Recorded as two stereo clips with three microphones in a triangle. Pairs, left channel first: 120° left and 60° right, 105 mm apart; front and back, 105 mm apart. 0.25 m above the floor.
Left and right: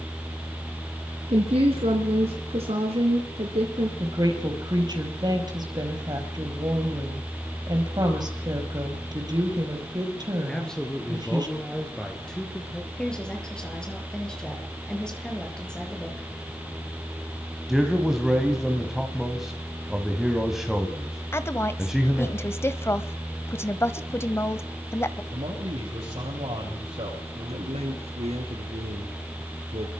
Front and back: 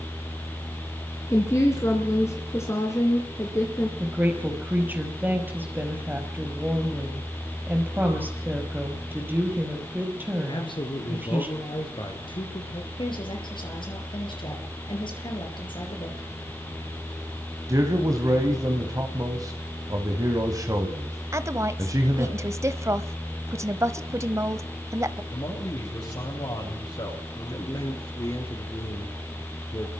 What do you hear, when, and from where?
1.3 s a woman speaking: 60° right, 3 m
4.0 s a woman speaking: 110° right, 5 m
10.5 s a man speaking: 35° left, 4.5 m
13.0 s a woman speaking: 40° left, 6 m
17.7 s a man speaking: 145° right, 1.9 m
21.3 s a woman speaking: 155° left, 1.0 m
25.3 s a man speaking: 40° right, 9.5 m
27.5 s a man speaking: 50° right, 5 m